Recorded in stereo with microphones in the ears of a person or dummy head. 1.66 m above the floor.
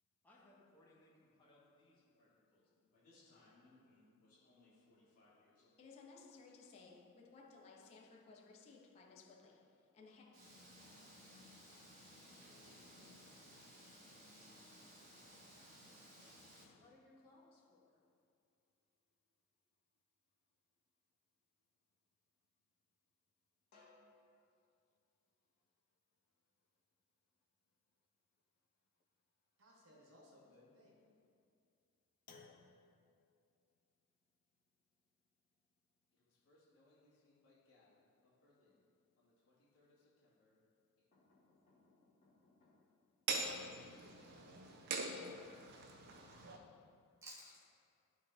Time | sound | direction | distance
0.2 | a man speaking | 5° left (ahead or behind) | 1.4 m
2.9 | a man speaking | 55° left (ahead or behind) | 2.5 m
5.8 | a woman speaking | 35° left (ahead or behind) | 1.2 m
10.3 | ticking | 45° right (ahead or behind) | 1.7 m
16.8 | a woman speaking | 30° left (ahead or behind) | 2.5 m
23.7 | a snare drum | 55° left (ahead or behind) | 1.8 m
29.6 | a man speaking | 85° right | 1.6 m
32.3 | a clunk | 45° left (ahead or behind) | 1.0 m
36.1 | a man speaking | 80° left | 2.5 m
41.1 | knocking | 45° left (ahead or behind) | 2.5 m
43.3 | hammering | 60° right (ahead or behind) | 0.5 m
47.2 | chewing | 20° right (ahead or behind) | 1.1 m